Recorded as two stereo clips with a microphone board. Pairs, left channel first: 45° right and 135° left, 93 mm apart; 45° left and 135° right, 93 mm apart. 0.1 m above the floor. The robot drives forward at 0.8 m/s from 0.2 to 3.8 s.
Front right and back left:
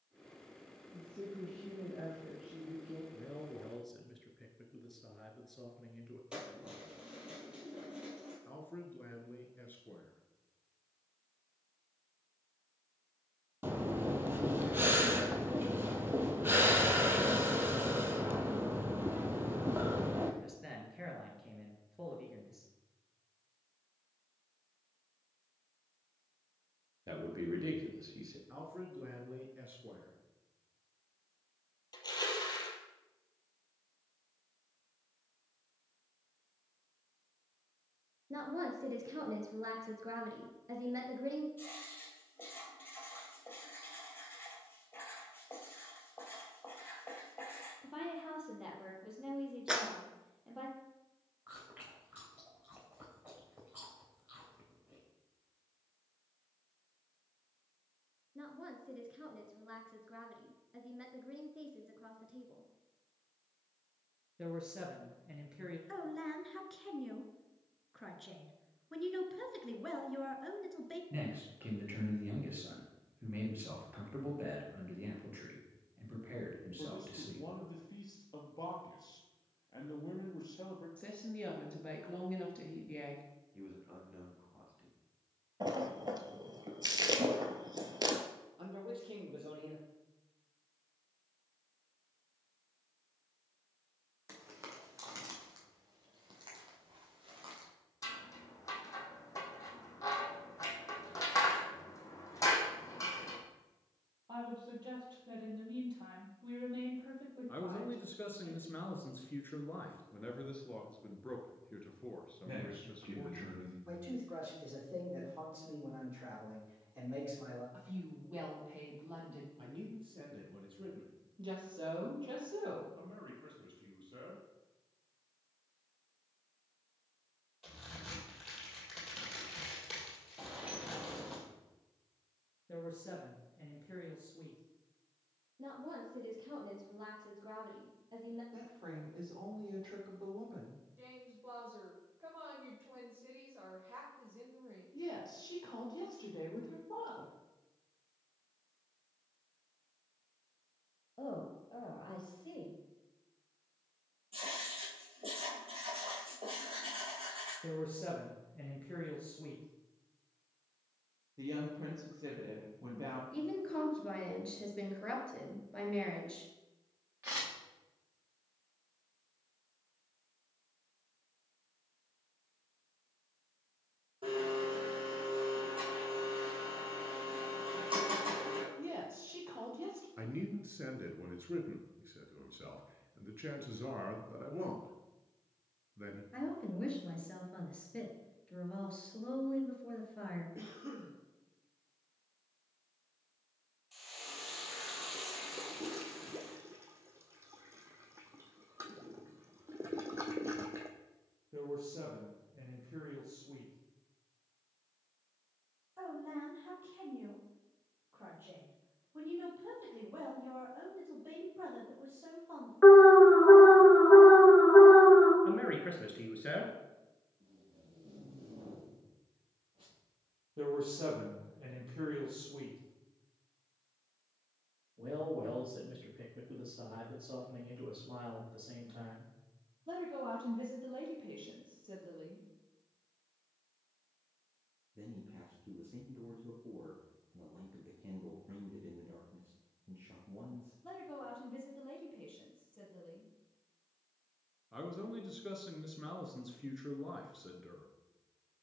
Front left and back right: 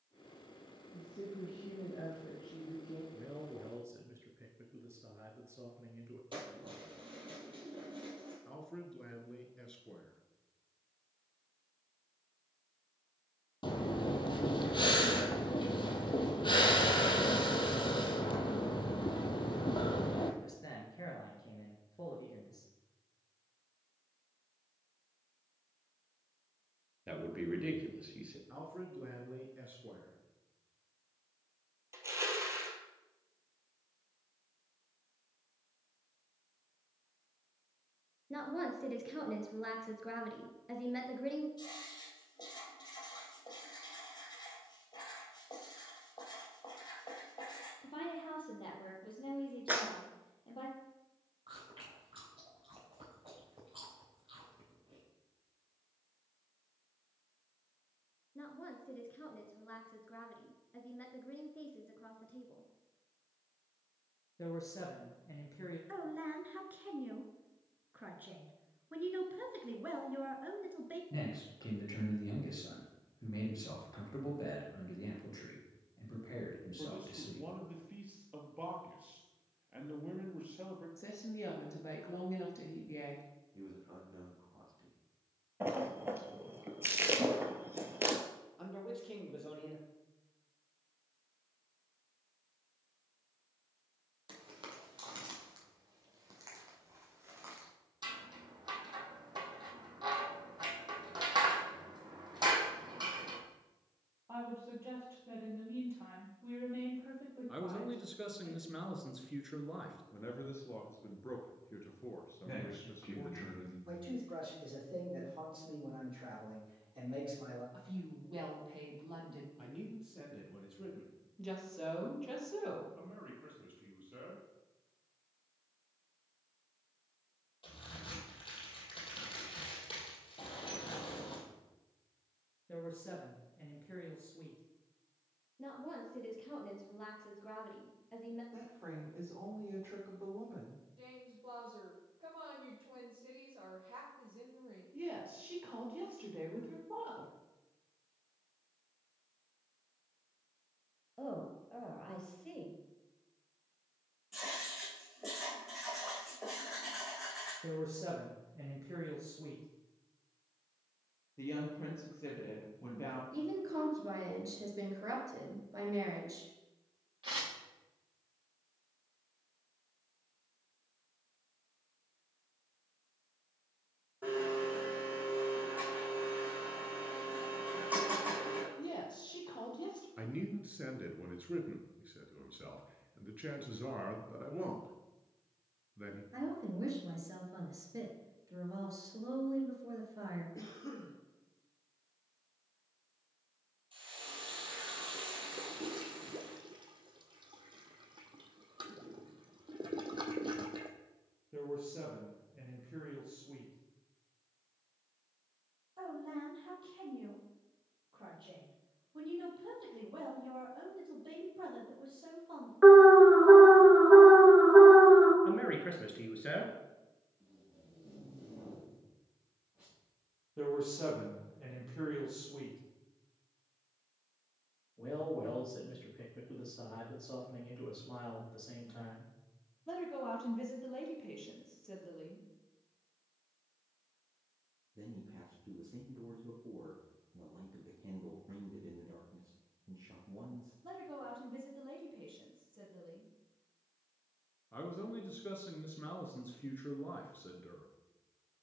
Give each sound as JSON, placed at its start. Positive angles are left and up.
{"t": 0.9, "sound": "a woman speaking", "azimuth_deg": 30, "distance_m": 2.5}
{"t": 3.1, "sound": "a man speaking", "azimuth_deg": -70, "distance_m": 1.3}
{"t": 6.3, "sound": "keys jangling", "azimuth_deg": -145, "distance_m": 2.5}
{"t": 8.4, "sound": "a man speaking", "azimuth_deg": -25, "distance_m": 1.2}
{"t": 13.6, "sound": "breathing", "azimuth_deg": 70, "distance_m": 0.8}
{"t": 20.4, "sound": "a man speaking", "azimuth_deg": 50, "distance_m": 1.8}
{"t": 27.1, "sound": "a man speaking", "azimuth_deg": 155, "distance_m": 1.6}
{"t": 28.5, "sound": "a man speaking", "azimuth_deg": 180, "distance_m": 1.7}
{"t": 31.9, "sound": "crushing", "azimuth_deg": -80, "distance_m": 1.2}
{"t": 38.3, "sound": "a woman speaking", "azimuth_deg": 140, "distance_m": 1.3}
{"t": 41.6, "sound": "writing", "azimuth_deg": 20, "distance_m": 2.0}
{"t": 47.8, "sound": "a woman speaking", "azimuth_deg": 55, "distance_m": 2.5}
{"t": 49.7, "sound": "a clap", "azimuth_deg": -155, "distance_m": 1.1}
{"t": 51.5, "sound": "chewing", "azimuth_deg": -150, "distance_m": 4.0}
{"t": 58.4, "sound": "a woman speaking", "azimuth_deg": 80, "distance_m": 1.1}
{"t": 64.4, "sound": "a man speaking", "azimuth_deg": 60, "distance_m": 1.5}
{"t": 65.9, "sound": "a woman speaking", "azimuth_deg": -130, "distance_m": 1.3}
{"t": 71.1, "sound": "a man speaking", "azimuth_deg": 75, "distance_m": 2.5}
{"t": 76.8, "sound": "a man speaking", "azimuth_deg": -65, "distance_m": 1.7}
{"t": 81.0, "sound": "a woman speaking", "azimuth_deg": 20, "distance_m": 1.8}
{"t": 83.5, "sound": "a man speaking", "azimuth_deg": -155, "distance_m": 2.5}
{"t": 85.6, "sound": "a splash", "azimuth_deg": 165, "distance_m": 0.8}
{"t": 88.6, "sound": "a man speaking", "azimuth_deg": 130, "distance_m": 2.5}
{"t": 94.3, "sound": "footsteps", "azimuth_deg": -160, "distance_m": 3.0}
{"t": 98.0, "sound": "scissors", "azimuth_deg": -100, "distance_m": 1.5}
{"t": 104.3, "sound": "a woman speaking", "azimuth_deg": 165, "distance_m": 3.5}
{"t": 107.5, "sound": "a man speaking", "azimuth_deg": -55, "distance_m": 1.1}
{"t": 110.1, "sound": "a man speaking", "azimuth_deg": 20, "distance_m": 1.2}
{"t": 112.4, "sound": "a man speaking", "azimuth_deg": 135, "distance_m": 4.0}
{"t": 113.8, "sound": "a man speaking", "azimuth_deg": -160, "distance_m": 4.5}
{"t": 117.7, "sound": "a woman speaking", "azimuth_deg": -155, "distance_m": 3.5}
{"t": 119.6, "sound": "a man speaking", "azimuth_deg": 140, "distance_m": 3.0}
{"t": 121.4, "sound": "a woman speaking", "azimuth_deg": 130, "distance_m": 2.5}
{"t": 123.0, "sound": "a man speaking", "azimuth_deg": 155, "distance_m": 3.0}
{"t": 127.6, "sound": "a crack", "azimuth_deg": 45, "distance_m": 3.0}
{"t": 130.4, "sound": "a sliding door", "azimuth_deg": 60, "distance_m": 1.3}
{"t": 132.7, "sound": "a man speaking", "azimuth_deg": -15, "distance_m": 1.6}
{"t": 135.6, "sound": "a woman speaking", "azimuth_deg": 125, "distance_m": 2.5}
{"t": 138.5, "sound": "a woman speaking", "azimuth_deg": 165, "distance_m": 4.0}
{"t": 141.0, "sound": "a woman speaking", "azimuth_deg": -155, "distance_m": 4.5}
{"t": 144.9, "sound": "a woman speaking", "azimuth_deg": -65, "distance_m": 2.5}
{"t": 151.2, "sound": "a woman speaking", "azimuth_deg": -35, "distance_m": 1.9}
{"t": 154.3, "sound": "writing", "azimuth_deg": 135, "distance_m": 2.5}
{"t": 157.6, "sound": "a man speaking", "azimuth_deg": -110, "distance_m": 1.4}
{"t": 161.4, "sound": "a woman speaking", "azimuth_deg": 100, "distance_m": 2.5}
{"t": 163.3, "sound": "a woman speaking", "azimuth_deg": -120, "distance_m": 2.0}
{"t": 167.2, "sound": "a camera shutter", "azimuth_deg": -160, "distance_m": 4.0}
{"t": 174.2, "sound": "a blender", "azimuth_deg": 150, "distance_m": 4.0}
{"t": 178.8, "sound": "a woman speaking", "azimuth_deg": 75, "distance_m": 2.0}
{"t": 180.2, "sound": "a man speaking", "azimuth_deg": 170, "distance_m": 1.2}
{"t": 186.3, "sound": "a woman speaking", "azimuth_deg": -115, "distance_m": 1.9}
{"t": 190.6, "sound": "a cough", "azimuth_deg": 85, "distance_m": 2.0}
{"t": 193.9, "sound": "frying", "azimuth_deg": -135, "distance_m": 1.4}
{"t": 195.6, "sound": "a toilet flushing", "azimuth_deg": -165, "distance_m": 0.9}
{"t": 201.5, "sound": "a man speaking", "azimuth_deg": 150, "distance_m": 1.7}
{"t": 206.0, "sound": "a woman speaking", "azimuth_deg": -160, "distance_m": 3.0}
{"t": 212.8, "sound": "an alarm", "azimuth_deg": -70, "distance_m": 0.9}
{"t": 215.4, "sound": "a man speaking", "azimuth_deg": -5, "distance_m": 1.4}
{"t": 217.4, "sound": "tape being pulled", "azimuth_deg": 145, "distance_m": 3.5}
{"t": 220.6, "sound": "a man speaking", "azimuth_deg": 135, "distance_m": 4.0}
{"t": 225.0, "sound": "a man speaking", "azimuth_deg": 125, "distance_m": 4.0}
{"t": 229.9, "sound": "a woman speaking", "azimuth_deg": 130, "distance_m": 2.5}
{"t": 234.9, "sound": "a man speaking", "azimuth_deg": -170, "distance_m": 1.8}
{"t": 240.8, "sound": "a woman speaking", "azimuth_deg": -120, "distance_m": 2.5}
{"t": 244.7, "sound": "a man speaking", "azimuth_deg": 50, "distance_m": 1.1}